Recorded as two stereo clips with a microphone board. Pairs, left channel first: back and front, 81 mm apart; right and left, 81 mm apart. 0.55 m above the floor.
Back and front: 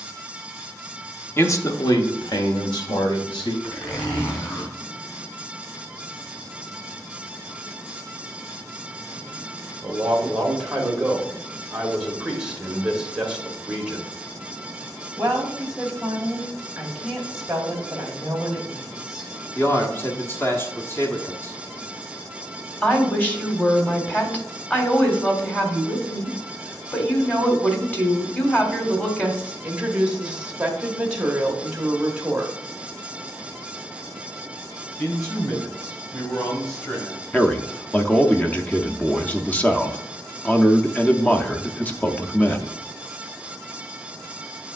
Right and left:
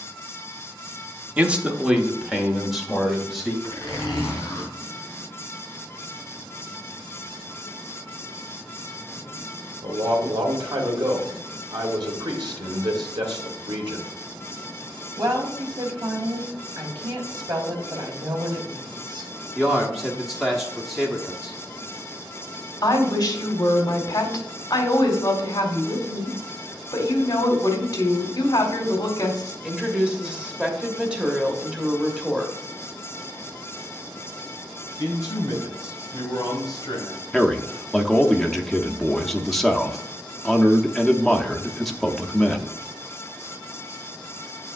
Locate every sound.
1.4 s a man speaking: 150° left, 0.7 m; by 3.5 s straight behind, 2 m
3.6 s a zipper: 135° right, 3 m
9.8 s a man speaking: 80° left, 1.6 m
15.2 s a woman speaking: 90° left, 1.9 m
19.6 s a man speaking: straight behind, 1.3 m
22.8 s a woman speaking: 115° right, 1.5 m
29.6 s a woman speaking: 40° left, 1.0 m
35.0 s a man speaking: 135° right, 3.5 m
37.3 s a man speaking: 170° right, 0.6 m